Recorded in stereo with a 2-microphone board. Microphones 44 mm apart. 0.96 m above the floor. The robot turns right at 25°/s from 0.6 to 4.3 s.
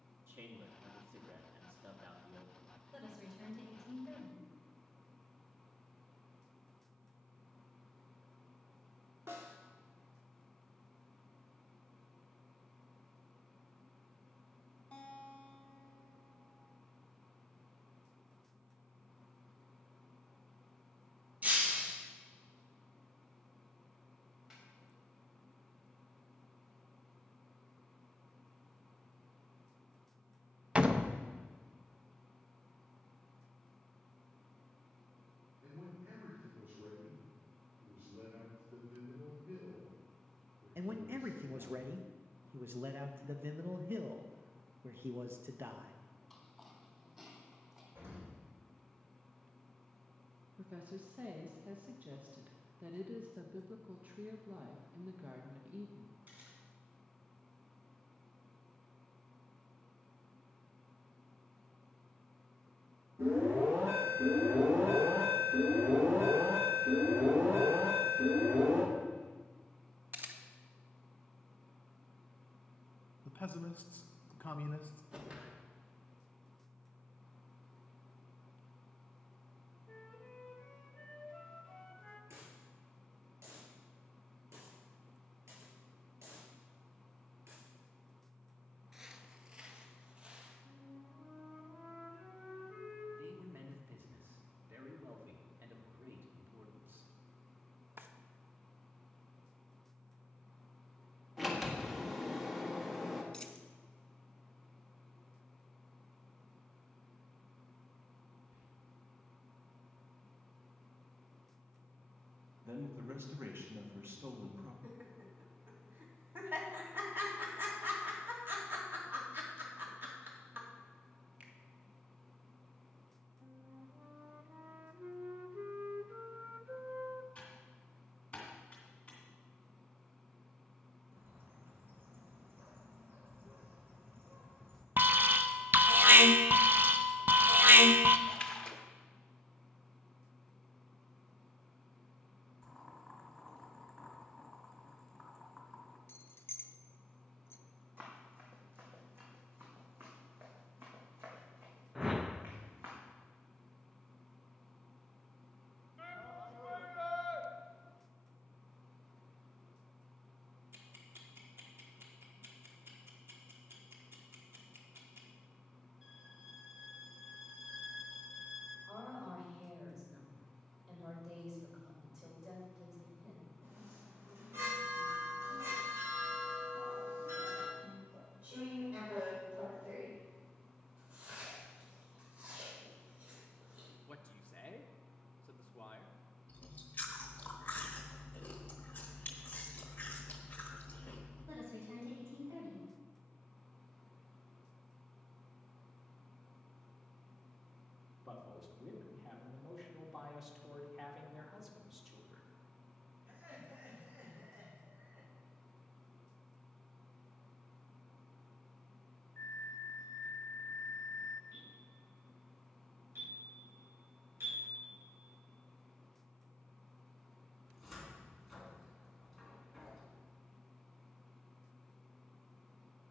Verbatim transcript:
Chandler had a cigarette and stepped out the opening. Let us return to eighteen thirty. And when everything was ready, he was led out to the Viminal Hill. And when everything was ready, he was led out to the Viminal Hill, where he was to die. Professor Sayce has suggested that it is the biblical tree of life in the Garden of Eden. The pessimists, the communists. They were men of business, very wealthy and of great importance. Then, with the restoration of her stolen property. Are our hairs numbered, and our days become till death plays the fiddle? Chewing Echo, part three. What do you say? Said the squire. Let us return to eighteen thirty. But most women have an emotional bias toward having their husbands' children.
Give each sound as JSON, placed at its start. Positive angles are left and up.
{"t": 0.3, "sound": "a man speaking", "azimuth_deg": -85, "distance_m": 1.3}
{"t": 2.9, "sound": "a woman speaking", "azimuth_deg": -20, "distance_m": 3.5}
{"t": 9.3, "sound": "a snare drum", "side_deg": -75, "distance_m": 1.5}
{"t": 14.9, "sound": "a guitar", "side_deg": 30, "distance_m": 2.0}
{"t": 21.4, "sound": "breaking glass", "side_deg": -35, "distance_m": 2.5}
{"t": 24.5, "sound": "a snare drum", "side_deg": -10, "distance_m": 4.0}
{"t": 30.8, "sound": "a door slam", "side_deg": -30, "distance_m": 0.6}
{"t": 35.6, "sound": "a man speaking", "side_deg": -60, "distance_m": 2.5}
{"t": 40.8, "sound": "a man speaking", "side_deg": -60, "distance_m": 0.7}
{"t": 46.3, "sound": "footsteps", "side_deg": 5, "distance_m": 1.8}
{"t": 48.0, "sound": "an explosion", "side_deg": -60, "distance_m": 4.0}
{"t": 50.6, "sound": "a woman speaking", "side_deg": -40, "distance_m": 0.9}
{"t": 56.3, "sound": "a camera shutter", "side_deg": -40, "distance_m": 3.0}
{"t": 63.2, "sound": "an alarm", "side_deg": -70, "distance_m": 5.5}
{"t": 70.1, "sound": "a camera shutter", "side_deg": -45, "distance_m": 0.8}
{"t": 73.2, "sound": "a man speaking", "side_deg": 35, "distance_m": 0.6}
{"t": 75.1, "sound": "a whoosh", "side_deg": -20, "distance_m": 1.4}
{"t": 79.9, "sound": "a flute", "side_deg": 20, "distance_m": 1.4}
{"t": 82.3, "sound": "a dropped coin", "side_deg": -85, "distance_m": 5.0}
{"t": 88.9, "sound": "footsteps", "side_deg": -10, "distance_m": 0.9}
{"t": 90.7, "sound": "a flute", "side_deg": -35, "distance_m": 2.0}
{"t": 93.2, "sound": "a man speaking", "side_deg": -55, "distance_m": 1.7}
{"t": 98.0, "sound": "a drawer", "side_deg": -55, "distance_m": 0.7}
{"t": 101.4, "sound": "a sliding door", "side_deg": -5, "distance_m": 1.4}
{"t": 103.3, "sound": "a dropped coin", "side_deg": 20, "distance_m": 0.9}
{"t": 108.5, "sound": "whispering", "side_deg": -60, "distance_m": 5.5}
{"t": 112.6, "sound": "a man speaking", "side_deg": -70, "distance_m": 1.4}
{"t": 114.8, "sound": "laughter", "side_deg": -55, "distance_m": 2.5}
{"t": 121.4, "sound": "a finger snap", "side_deg": -30, "distance_m": 1.3}
{"t": 123.4, "sound": "a flute", "side_deg": -40, "distance_m": 0.5}
{"t": 127.3, "sound": "typing on a keyboard", "side_deg": 30, "distance_m": 2.5}
{"t": 131.1, "sound": "a bird", "side_deg": -55, "distance_m": 2.0}
{"t": 135.0, "sound": "an alarm", "side_deg": -50, "distance_m": 0.5}
{"t": 138.3, "sound": "a splash", "side_deg": 25, "distance_m": 1.0}
{"t": 142.6, "sound": "boiling", "side_deg": 5, "distance_m": 1.5}
{"t": 146.1, "sound": "keys jangling", "side_deg": 60, "distance_m": 0.5}
{"t": 148.0, "sound": "running footsteps", "side_deg": -50, "distance_m": 3.5}
{"t": 151.9, "sound": "a whoosh", "side_deg": -5, "distance_m": 0.5}
{"t": 156.0, "sound": "a shout", "side_deg": 5, "distance_m": 1.3}
{"t": 160.7, "sound": "ticking", "side_deg": -65, "distance_m": 1.3}
{"t": 166.0, "sound": "a violin", "side_deg": -10, "distance_m": 2.0}
{"t": 168.9, "sound": "a woman speaking", "side_deg": -10, "distance_m": 5.0}
{"t": 173.6, "sound": "a chime", "side_deg": -85, "distance_m": 5.5}
{"t": 177.8, "sound": "chewing", "side_deg": -35, "distance_m": 4.0}
{"t": 184.1, "sound": "a man speaking", "side_deg": 25, "distance_m": 0.6}
{"t": 186.5, "sound": "chewing", "side_deg": 40, "distance_m": 1.3}
{"t": 191.5, "sound": "a woman speaking", "side_deg": -80, "distance_m": 5.5}
{"t": 198.2, "sound": "a man speaking", "side_deg": -5, "distance_m": 2.0}
{"t": 203.3, "sound": "laughter", "side_deg": -40, "distance_m": 3.0}
{"t": 209.4, "sound": "a flute", "side_deg": 85, "distance_m": 0.8}
{"t": 211.5, "sound": "a bell", "side_deg": -80, "distance_m": 5.5}
{"t": 217.7, "sound": "a cupboard door", "side_deg": 0, "distance_m": 4.0}